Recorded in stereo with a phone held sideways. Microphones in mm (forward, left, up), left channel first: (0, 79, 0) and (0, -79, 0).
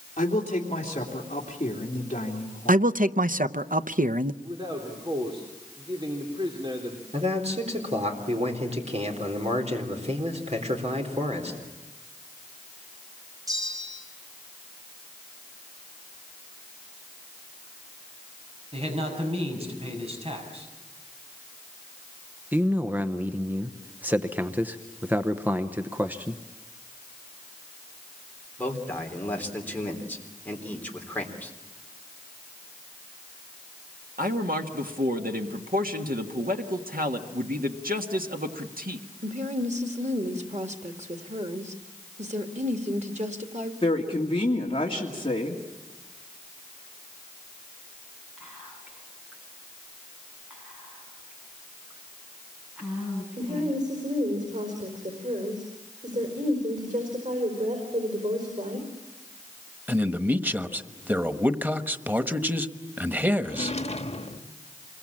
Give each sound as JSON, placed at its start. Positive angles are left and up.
{"t": 0.2, "sound": "a man speaking", "side_deg": 50, "distance_m": 3.0}
{"t": 2.7, "sound": "a man speaking", "side_deg": -65, "distance_m": 0.7}
{"t": 4.4, "sound": "a man speaking", "side_deg": -35, "distance_m": 3.0}
{"t": 7.1, "sound": "a man speaking", "side_deg": -50, "distance_m": 4.0}
{"t": 13.5, "sound": "a bell", "side_deg": -25, "distance_m": 4.5}
{"t": 18.7, "sound": "a man speaking", "side_deg": -45, "distance_m": 6.5}
{"t": 22.5, "sound": "a man speaking", "side_deg": -10, "distance_m": 0.9}
{"t": 28.6, "sound": "a man speaking", "side_deg": 10, "distance_m": 3.5}
{"t": 34.2, "sound": "a man speaking", "side_deg": -80, "distance_m": 1.5}
{"t": 39.2, "sound": "a woman speaking", "side_deg": -50, "distance_m": 2.0}
{"t": 43.8, "sound": "a woman speaking", "side_deg": 35, "distance_m": 2.5}
{"t": 48.4, "sound": "whispering", "side_deg": -5, "distance_m": 9.5}
{"t": 53.4, "sound": "a woman speaking", "side_deg": -65, "distance_m": 4.5}
{"t": 59.9, "sound": "a man speaking", "side_deg": -15, "distance_m": 1.1}
{"t": 63.4, "sound": "a drawer", "side_deg": 45, "distance_m": 1.1}